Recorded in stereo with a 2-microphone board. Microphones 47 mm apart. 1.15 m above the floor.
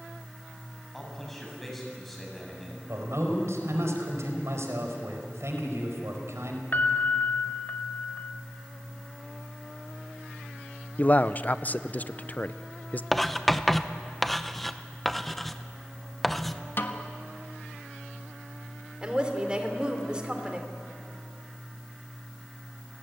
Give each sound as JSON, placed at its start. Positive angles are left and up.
{"t": 0.9, "sound": "a man speaking", "side_deg": 5, "distance_m": 7.0}
{"t": 2.9, "sound": "a man speaking", "side_deg": -85, "distance_m": 4.5}
{"t": 6.7, "sound": "a piano", "side_deg": 35, "distance_m": 1.2}
{"t": 11.0, "sound": "a man speaking", "side_deg": 35, "distance_m": 0.6}
{"t": 13.1, "sound": "writing", "side_deg": 5, "distance_m": 0.8}
{"t": 16.8, "sound": "a snare drum", "side_deg": 50, "distance_m": 1.5}
{"t": 19.0, "sound": "a woman speaking", "side_deg": -20, "distance_m": 3.0}